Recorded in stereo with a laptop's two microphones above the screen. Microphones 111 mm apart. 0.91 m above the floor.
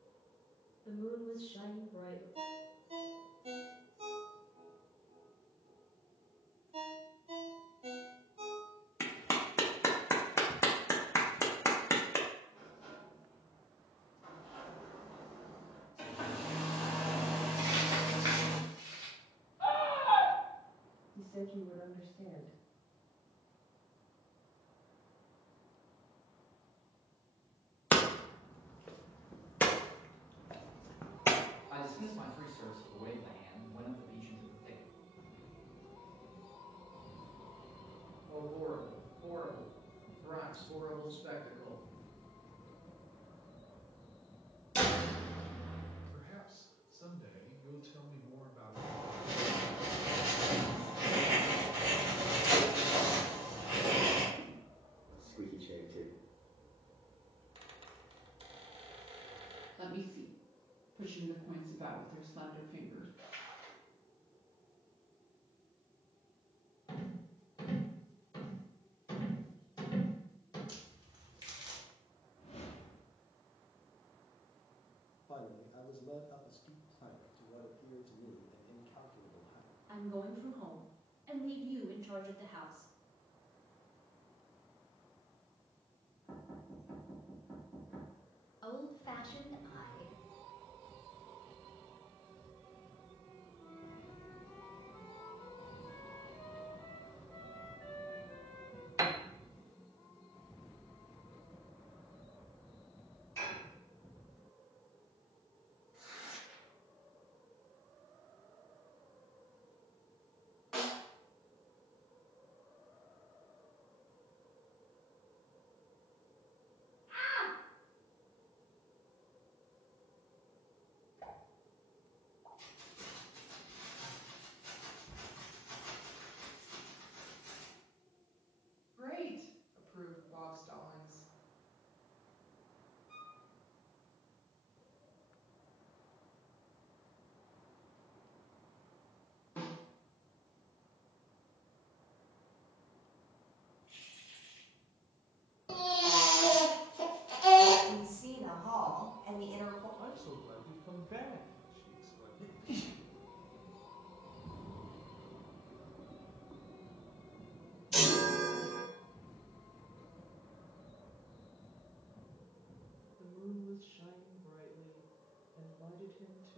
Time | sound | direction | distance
0.8 | a woman speaking | 50° left (ahead or behind) | 0.9 m
2.4 | a ringtone | 65° right (ahead or behind) | 0.7 m
9.0 | a clap | 25° left (ahead or behind) | 0.7 m
12.5 | a sliding door | 15° left (ahead or behind) | 1.3 m
16.0 | a hair dryer | 5° right (ahead or behind) | 1.8 m
17.6 | crumpling | 35° right (ahead or behind) | 1.1 m
19.6 | a scream | 30° left (ahead or behind) | 1.5 m
21.1 | a woman speaking | centre (ahead or behind) | 1.5 m
27.9 | hammering | 15° left (ahead or behind) | 0.6 m
31.7 | a man speaking | centre (ahead or behind) | 2.5 m
38.3 | a man speaking | 40° right (ahead or behind) | 1.2 m
44.8 | a door slam | 15° left (ahead or behind) | 0.6 m
46.1 | a man speaking | 30° right (ahead or behind) | 1.5 m
48.8 | writing | 20° right (ahead or behind) | 1.6 m
54.4 | a squeak | 55° right (ahead or behind) | 0.8 m
59.8 | a woman speaking | 55° right (ahead or behind) | 0.8 m
63.2 | a splash | 20° right (ahead or behind) | 2 m
66.9 | a rattle | 35° left (ahead or behind) | 1.1 m
70.7 | a crack | 40° right (ahead or behind) | 1.1 m
72.4 | a whoosh | 70° left (ahead or behind) | 0.5 m
75.3 | a man speaking | 50° left (ahead or behind) | 0.7 m
79.9 | a woman speaking | 30° right (ahead or behind) | 1.7 m
86.3 | knocking | centre (ahead or behind) | 1.6 m
88.6 | a woman speaking | 35° left (ahead or behind) | 1.0 m
93.6 | a flute | 10° left (ahead or behind) | 2 m
99.0 | a piano | 30° right (ahead or behind) | 0.5 m
103.4 | dishes clattering | 25° left (ahead or behind) | 1.4 m
105.9 | tearing paper | 10° right (ahead or behind) | 1.5 m
110.7 | a snare drum | 5° left (ahead or behind) | 1.4 m
117.1 | a shout | 5° right (ahead or behind) | 1.6 m
121.2 | a pop | 20° left (ahead or behind) | 1.9 m
122.6 | keys jangling | 15° left (ahead or behind) | 2.0 m
129.0 | a woman speaking | 20° right (ahead or behind) | 1.9 m
133.1 | a violin | 5° right (ahead or behind) | 0.8 m
139.6 | a snare drum | 15° left (ahead or behind) | 0.9 m
143.9 | keys jangling | 20° right (ahead or behind) | 2 m
145.7 | a baby crying | 45° left (ahead or behind) | 0.9 m
147.9 | a woman speaking | 70° right (ahead or behind) | 1.1 m
150.0 | a man speaking | 35° right (ahead or behind) | 0.7 m
152.4 | a sneeze | 45° left (ahead or behind) | 0.5 m
154.4 | a splash | 20° right (ahead or behind) | 0.6 m
157.9 | a chime | centre (ahead or behind) | 1.6 m
163.2 | a woman speaking | 20° right (ahead or behind) | 0.8 m